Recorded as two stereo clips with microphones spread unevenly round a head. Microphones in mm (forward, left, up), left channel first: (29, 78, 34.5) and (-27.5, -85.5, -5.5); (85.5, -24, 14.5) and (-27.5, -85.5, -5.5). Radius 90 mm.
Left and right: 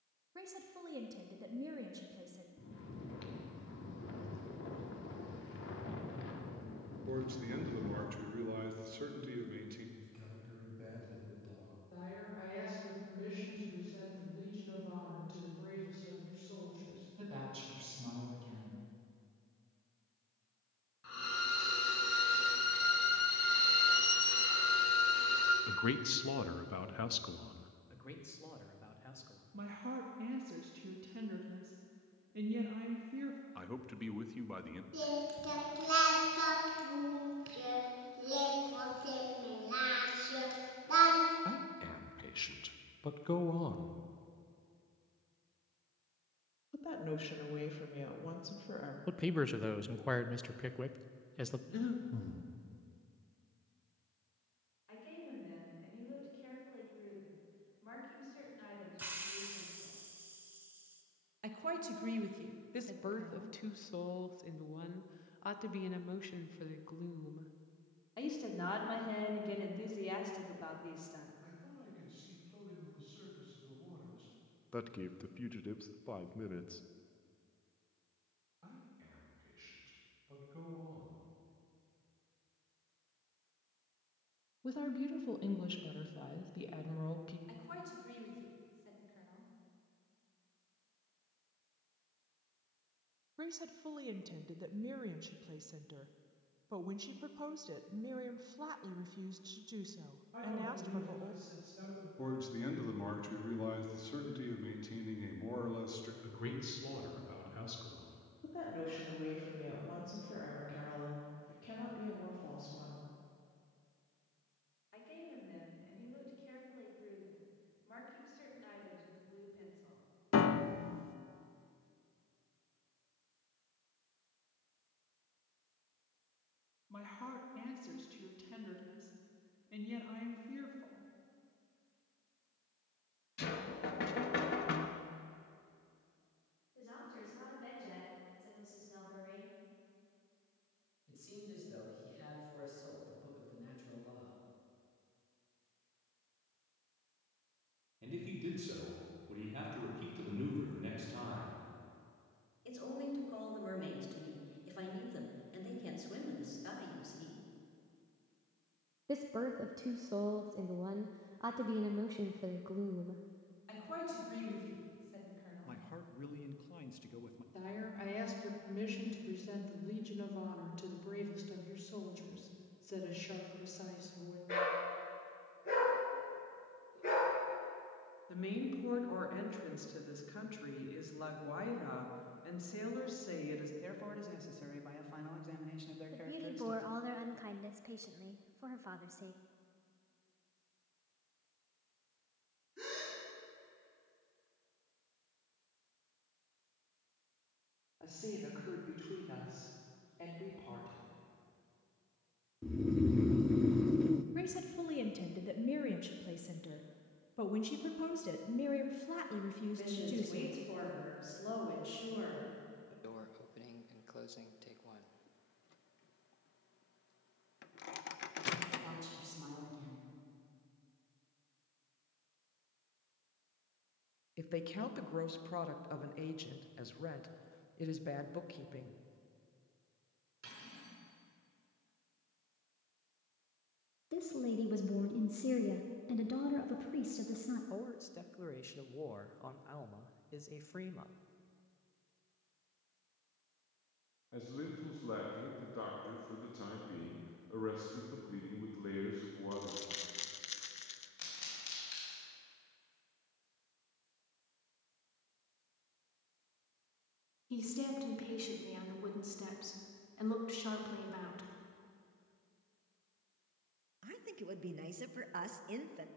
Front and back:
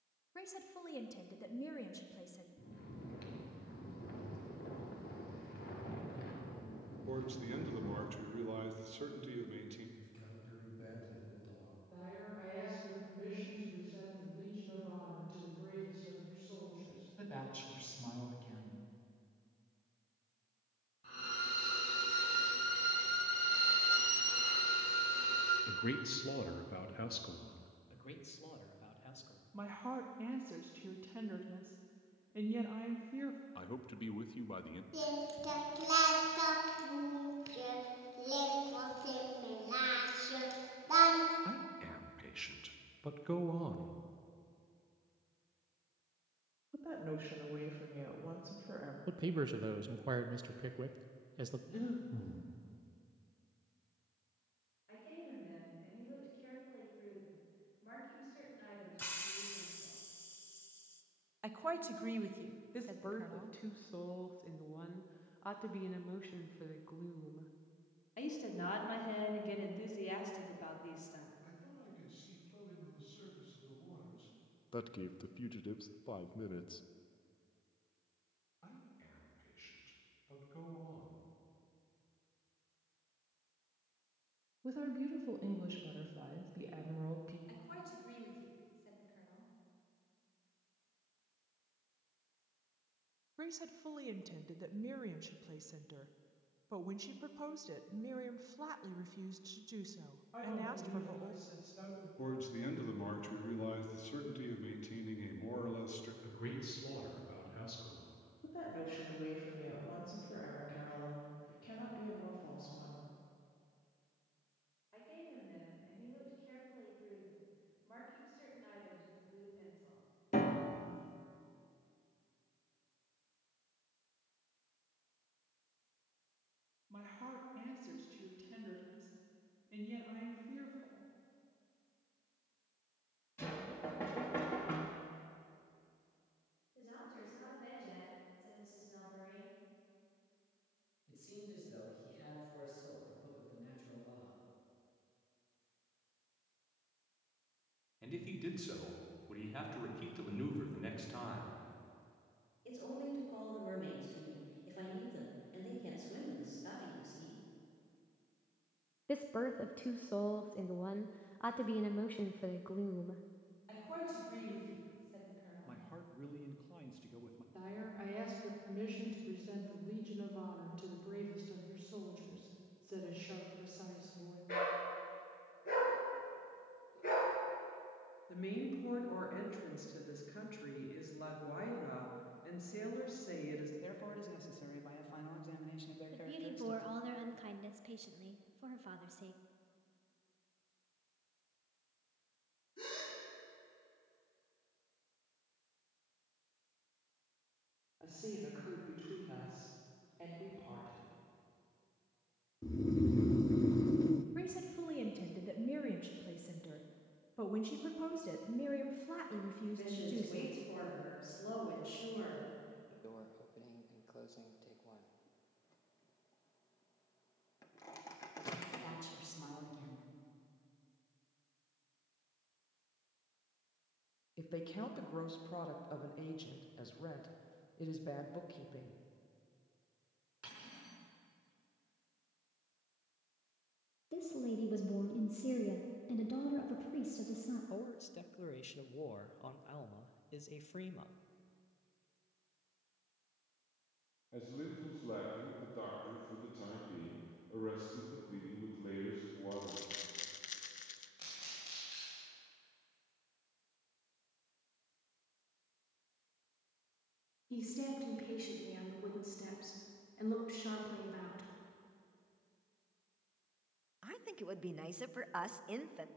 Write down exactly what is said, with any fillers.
Grace had fully intended that Miriam should place it. Towards the end of the march, we realized the certainty of maintaining. Got very badly, little dog. Sire, I ask for permission to present the Legion of Honor to the bravest of your soldiers. The bachelor smiled again. A great slaughter about Ascalon. A great slaughter about Ascalon. My heart answers to your tenderness, and yet I am fearful. I hope to be with you by the end. I am patient, but go on. Put that notion away from you at once and forever. What papers are those? Inquired Mister Pickwick, as the I came in then, and he looked carefully through them, marking certain items with blue pencil. I quite agree with you, This said the birth colonel. of two souls in one ought to be an emotion for the gloom. I used to nod my head and get enthusiastic about these things. I thought I could see floating on the surface of the waters. That gave the fugitives five minutes. I am patient, but go on. With our beautiful English butterflies, the Admiral P. I quite agree with you, said the colonel. Grace had fully intended that Miriam should play center, but when she proposed it, Miriam flatly refused to do so and asked for her old. Towards the end of the march, we realized the certainty of maintaining a more or less strict. A great slaughter about Ascalon. Put that notion away from you at once and forever, Carolyn. It cannot be a more false one. I came in then, and he looked carefully through them, marking certain items with blue pencil. My heart answers to your tenderness, and yet I am fearful. The doctor's not in bed yet, said Missus Melbury. It seemed as though he had for a sulk a book of the natural law. And if he did so, would he have to repeat the maneuver the next time? It's only to call the mermaids to me, if I need them, and they can't swim in the sky, you see. This birth of two souls in one ought to be an emotion for the gloom. I quite agree with you, said the colonel. My heart really inclines to go with my. Sire, I ask for permission to present the Legion of Honor to the bravest of your soldiers, said a sharp, precise voice. The main port or entrance to this country is La Guaira, and sailors say it is. Therefore, it is necessary by a final examination of their characteristics. The beauty bore all their unkindness patiently, for her father's sake. A scene occurred between us, and we parted. Grace had fully intended that Miriam should play center, but when she proposed it, Miriam flatly refused to do so. Wait for her, slow and sure. A door opening and closing, take one. The bachelor smiled again. If they count the gross product of an agent as rent, it is bad bookkeeping. This lady was born in Syria and a daughter of a priest of the sun. Howarth's declaration of war on Alma is a free-up. As Liz was laughing, the doctor, for the time being, arrested the bleeding with layers of water. He stepped impatiently on the wooden steps and looked sharply about. I think it would be nicer for us infants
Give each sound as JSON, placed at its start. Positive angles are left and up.
{"t": 0.3, "sound": "a woman speaking", "azimuth_deg": -40, "distance_m": 1.0}
{"t": 2.6, "sound": "snoring", "azimuth_deg": 45, "distance_m": 1.6}
{"t": 7.1, "sound": "a man speaking", "azimuth_deg": -130, "distance_m": 1.3}
{"t": 10.0, "sound": "a man speaking", "azimuth_deg": -20, "distance_m": 6.0}
{"t": 11.9, "sound": "a woman speaking", "azimuth_deg": 110, "distance_m": 4.0}
{"t": 17.2, "sound": "a woman speaking", "azimuth_deg": -50, "distance_m": 5.0}
{"t": 21.0, "sound": "a violin", "azimuth_deg": 85, "distance_m": 4.5}
{"t": 25.7, "sound": "a man speaking", "azimuth_deg": 65, "distance_m": 0.8}
{"t": 27.9, "sound": "a man speaking", "azimuth_deg": -10, "distance_m": 1.4}
{"t": 29.5, "sound": "a woman speaking", "azimuth_deg": -80, "distance_m": 0.9}
{"t": 33.5, "sound": "a man speaking", "azimuth_deg": -25, "distance_m": 0.8}
{"t": 34.9, "sound": "singing", "azimuth_deg": -85, "distance_m": 3.0}
{"t": 41.5, "sound": "a man speaking", "azimuth_deg": 140, "distance_m": 0.8}
{"t": 46.7, "sound": "a woman speaking", "azimuth_deg": 130, "distance_m": 1.4}
{"t": 49.1, "sound": "a man speaking", "azimuth_deg": 170, "distance_m": 0.5}
{"t": 51.7, "sound": "breathing", "azimuth_deg": 85, "distance_m": 1.1}
{"t": 54.9, "sound": "a woman speaking", "azimuth_deg": 60, "distance_m": 5.0}
{"t": 59.0, "sound": "a hiss", "azimuth_deg": -15, "distance_m": 0.7}
{"t": 61.4, "sound": "a woman speaking", "azimuth_deg": -85, "distance_m": 1.2}
{"t": 62.7, "sound": "a woman speaking", "azimuth_deg": 115, "distance_m": 0.8}
{"t": 68.2, "sound": "a woman speaking", "azimuth_deg": 0, "distance_m": 1.9}
{"t": 71.4, "sound": "a man speaking", "azimuth_deg": -15, "distance_m": 5.0}
{"t": 74.7, "sound": "a man speaking", "azimuth_deg": -20, "distance_m": 0.6}
{"t": 78.6, "sound": "a man speaking", "azimuth_deg": -40, "distance_m": 5.0}
{"t": 84.6, "sound": "a woman speaking", "azimuth_deg": 140, "distance_m": 1.1}
{"t": 87.5, "sound": "a woman speaking", "azimuth_deg": 40, "distance_m": 3.0}
{"t": 93.4, "sound": "a woman speaking", "azimuth_deg": -135, "distance_m": 0.6}
{"t": 100.3, "sound": "a woman speaking", "azimuth_deg": -60, "distance_m": 4.5}
{"t": 102.2, "sound": "a man speaking", "azimuth_deg": 0, "distance_m": 1.6}
{"t": 106.2, "sound": "a man speaking", "azimuth_deg": 50, "distance_m": 2.5}
{"t": 108.4, "sound": "a woman speaking", "azimuth_deg": 25, "distance_m": 2.0}
{"t": 114.9, "sound": "a woman speaking", "azimuth_deg": 110, "distance_m": 4.0}
{"t": 120.3, "sound": "a piano", "azimuth_deg": 80, "distance_m": 0.5}
{"t": 126.9, "sound": "a woman speaking", "azimuth_deg": 135, "distance_m": 1.7}
{"t": 133.4, "sound": "knocking", "azimuth_deg": 105, "distance_m": 0.8}
{"t": 136.8, "sound": "a woman speaking", "azimuth_deg": 75, "distance_m": 4.5}
{"t": 141.1, "sound": "a man speaking", "azimuth_deg": 50, "distance_m": 6.0}
{"t": 148.0, "sound": "a man speaking", "azimuth_deg": -60, "distance_m": 2.5}
{"t": 152.7, "sound": "a woman speaking", "azimuth_deg": 85, "distance_m": 3.5}
{"t": 159.1, "sound": "a woman speaking", "azimuth_deg": -55, "distance_m": 0.6}
{"t": 163.7, "sound": "a woman speaking", "azimuth_deg": 105, "distance_m": 4.0}
{"t": 165.7, "sound": "a man speaking", "azimuth_deg": 115, "distance_m": 1.1}
{"t": 167.5, "sound": "a woman speaking", "azimuth_deg": 125, "distance_m": 2.0}
{"t": 174.5, "sound": "a dog barking", "azimuth_deg": 30, "distance_m": 4.5}
{"t": 178.3, "sound": "a woman speaking", "azimuth_deg": 55, "distance_m": 1.9}
{"t": 183.8, "sound": "a man speaking", "azimuth_deg": -20, "distance_m": 2.0}
{"t": 186.1, "sound": "a woman speaking", "azimuth_deg": -175, "distance_m": 0.8}
{"t": 192.8, "sound": "a gasp", "azimuth_deg": -25, "distance_m": 6.0}
{"t": 198.0, "sound": "a woman speaking", "azimuth_deg": 120, "distance_m": 2.5}
{"t": 202.6, "sound": "snoring", "azimuth_deg": 0, "distance_m": 0.5}
{"t": 204.3, "sound": "a woman speaking", "azimuth_deg": 115, "distance_m": 0.7}
{"t": 209.8, "sound": "a woman speaking", "azimuth_deg": 35, "distance_m": 2.5}
{"t": 213.0, "sound": "a microwave", "azimuth_deg": 105, "distance_m": 0.5}
{"t": 218.7, "sound": "a woman speaking", "azimuth_deg": -40, "distance_m": 3.5}
{"t": 224.4, "sound": "a woman speaking", "azimuth_deg": 80, "distance_m": 0.8}
{"t": 230.4, "sound": "cutlery clinking", "azimuth_deg": -70, "distance_m": 6.0}
{"t": 234.1, "sound": "a woman speaking", "azimuth_deg": 65, "distance_m": 0.9}
{"t": 237.7, "sound": "a man speaking", "azimuth_deg": -10, "distance_m": 0.6}
{"t": 244.3, "sound": "a man speaking", "azimuth_deg": 85, "distance_m": 1.7}
{"t": 249.5, "sound": "crumpling", "azimuth_deg": 15, "distance_m": 0.6}
{"t": 251.2, "sound": "a pop", "azimuth_deg": 95, "distance_m": 4.5}
{"t": 257.5, "sound": "a woman speaking", "azimuth_deg": 75, "distance_m": 2.0}
{"t": 264.0, "sound": "a woman speaking", "azimuth_deg": -75, "distance_m": 0.7}